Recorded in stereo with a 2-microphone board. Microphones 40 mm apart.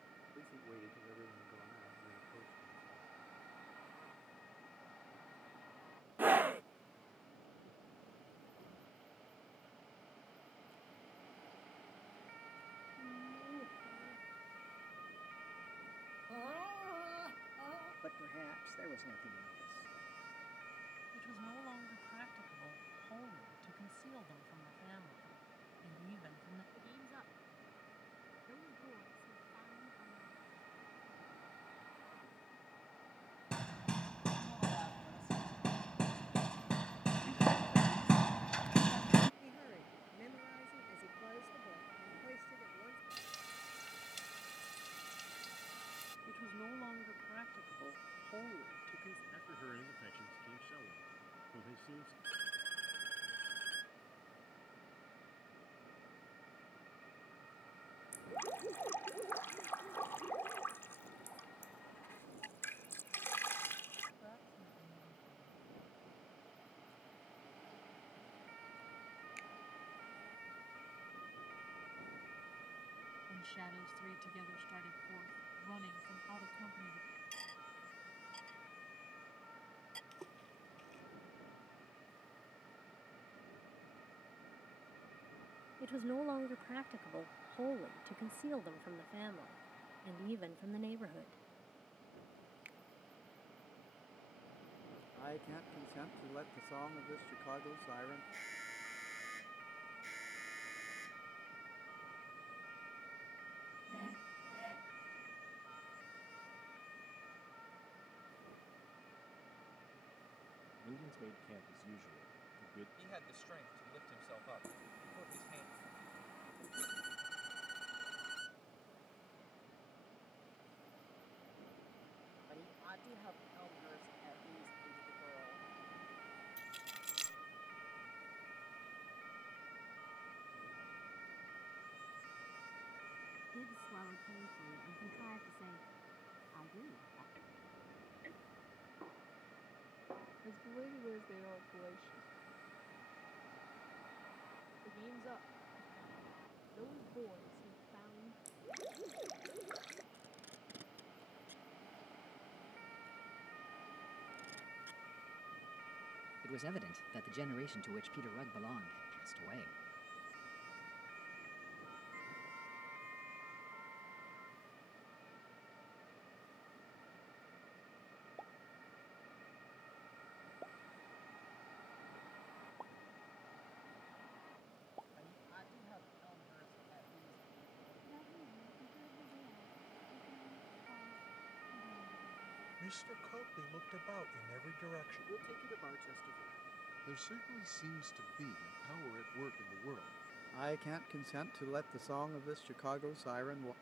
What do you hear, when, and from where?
0.3 s a man speaking: 55° right (ahead or behind)
6.2 s a scream: 50° right (ahead or behind)
13.0 s laughter: 15° left (ahead or behind)
16.3 s crying: 30° right (ahead or behind)
18.0 s a man speaking: 70° left (ahead or behind)
21.1 s a woman speaking: 15° left (ahead or behind)
26.7 s a woman speaking: 35° right (ahead or behind)
33.5 s hammering: 25° left (ahead or behind)
39.4 s a woman speaking: centre (ahead or behind)
43.1 s frying: 5° right (ahead or behind)
46.3 s a woman speaking: 50° left (ahead or behind)
49.3 s a man speaking: 35° left (ahead or behind)
52.2 s a violin: 55° right (ahead or behind)
58.1 s dripping: 75° left (ahead or behind)
64.2 s a woman speaking: 50° left (ahead or behind)
69.4 s a finger snap: 10° right (ahead or behind)
73.3 s a woman speaking: 10° left (ahead or behind)
77.3 s cutlery clinking: 25° left (ahead or behind)
80.1 s a splash: 10° left (ahead or behind)
85.8 s a woman speaking: 60° right (ahead or behind)
92.7 s a finger snap: 45° right (ahead or behind)
95.2 s a man speaking: 65° left (ahead or behind)
98.3 s an alarm: 5° left (ahead or behind)
103.9 s sawing: 25° left (ahead or behind)
110.8 s a man speaking: 5° right (ahead or behind)
113.0 s a man speaking: 15° left (ahead or behind)
114.6 s keys jangling: 60° right (ahead or behind)
116.7 s a violin: 5° right (ahead or behind)
122.5 s a woman speaking: 60° right (ahead or behind)
126.6 s keys jangling: 15° right (ahead or behind)
133.5 s a woman speaking: 65° left (ahead or behind)
137.3 s ticking: 45° right (ahead or behind)
139.0 s a snare drum: 60° right (ahead or behind)
140.4 s a woman speaking: 35° right (ahead or behind)
144.8 s a woman speaking: centre (ahead or behind)
148.4 s dripping: 5° right (ahead or behind)
150.1 s tape being pulled: 55° right (ahead or behind)
156.4 s a man speaking: 10° right (ahead or behind)
162.1 s a flute: 80° right
168.4 s a pop: 25° right (ahead or behind)
175.2 s a woman speaking: 30° left (ahead or behind)
178.0 s a woman speaking: 40° right (ahead or behind)
182.8 s a man speaking: 5° right (ahead or behind)
185.3 s a man speaking: 50° left (ahead or behind)
187.1 s a man speaking: 25° right (ahead or behind)
190.5 s a man speaking: 5° right (ahead or behind)